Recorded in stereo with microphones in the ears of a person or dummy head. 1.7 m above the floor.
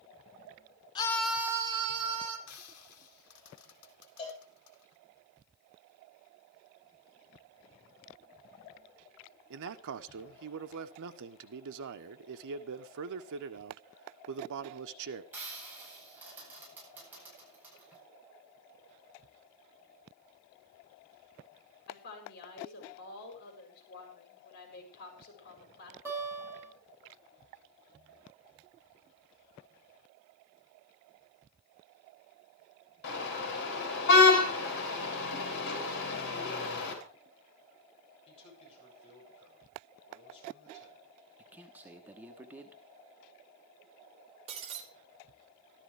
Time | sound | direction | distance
0.9 | a scream | 25° left (ahead or behind) | 1.0 m
2.5 | frying | 85° left | 2.5 m
4.2 | a cowbell | 30° left (ahead or behind) | 7 m
9.5 | a man speaking | 65° right (ahead or behind) | 1.0 m
15.3 | frying | 10° right (ahead or behind) | 9.5 m
21.9 | a woman speaking | 55° left (ahead or behind) | 6 m
26.1 | a guitar | 15° right (ahead or behind) | 7.5 m
33.0 | a car horn | 60° left (ahead or behind) | 5 m
38.3 | a man speaking | 35° left (ahead or behind) | 6.5 m
41.4 | a man speaking | 5° right (ahead or behind) | 1.1 m
44.5 | breaking glass | 35° right (ahead or behind) | 3 m